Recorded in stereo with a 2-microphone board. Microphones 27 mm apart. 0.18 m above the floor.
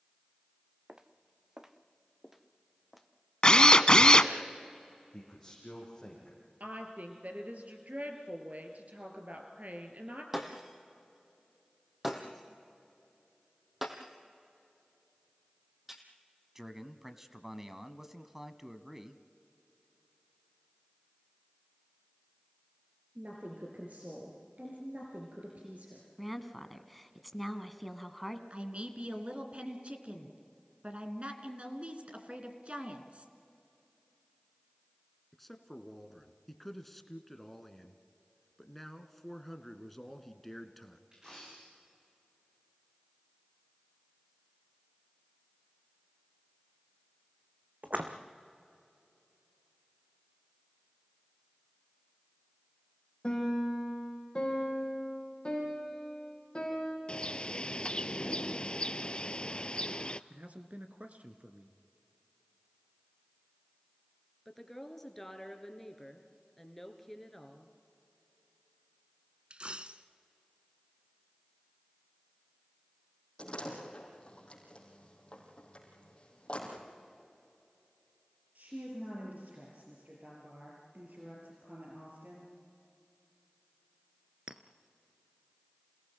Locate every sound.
0.9 s footsteps: 35° right (ahead or behind), 1.7 m; by 3.1 s 5° right (ahead or behind), 2 m
3.4 s a drill: 35° left (ahead or behind), 0.8 m
5.1 s a man speaking: 5° left (ahead or behind), 6.5 m
6.6 s a woman speaking: 65° right (ahead or behind), 3 m
10.3 s breaking glass: 15° right (ahead or behind), 2.5 m
16.6 s a man speaking: 10° right (ahead or behind), 1.1 m
23.1 s a woman speaking: 65° right (ahead or behind), 3.5 m
26.2 s a woman speaking: centre (ahead or behind), 1.4 m
28.5 s a man speaking: 50° right (ahead or behind), 2.5 m
35.3 s a man speaking: 5° left (ahead or behind), 1.7 m
41.1 s a dropped coin: 25° right (ahead or behind), 7.5 m
47.8 s a splash: 70° right (ahead or behind), 2 m
53.2 s a piano: 30° left (ahead or behind), 5.5 m
57.1 s a bird: 40° left (ahead or behind), 0.5 m
60.3 s a man speaking: 60° right (ahead or behind), 1.9 m
64.5 s a woman speaking: 5° left (ahead or behind), 2.5 m
69.5 s a dropped coin: 45° right (ahead or behind), 0.9 m
73.4 s a door slam: 40° left (ahead or behind), 4.5 m
78.5 s a woman speaking: 70° right (ahead or behind), 5 m
84.5 s a clink: 30° right (ahead or behind), 1.5 m